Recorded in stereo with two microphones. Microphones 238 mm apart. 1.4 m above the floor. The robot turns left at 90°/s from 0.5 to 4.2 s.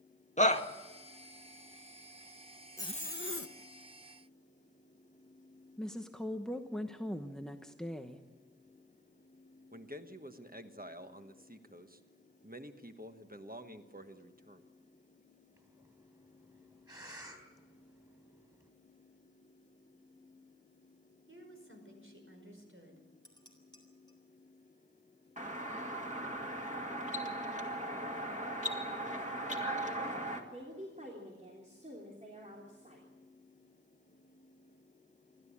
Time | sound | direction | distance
0.4 | a shout | 30° left (ahead or behind) | 1.6 m
2.8 | a zipper | 170° left | 1.0 m
5.8 | a woman speaking | centre (ahead or behind) | 1.0 m
9.7 | a man speaking | 40° right (ahead or behind) | 1.2 m
15.6 | breathing | 15° right (ahead or behind) | 3.5 m
21.3 | a woman speaking | 60° right (ahead or behind) | 5.5 m
23.2 | dishes clattering | 15° left (ahead or behind) | 4 m
25.4 | a doorbell | 30° right (ahead or behind) | 2.5 m
30.5 | a woman speaking | 30° right (ahead or behind) | 3.5 m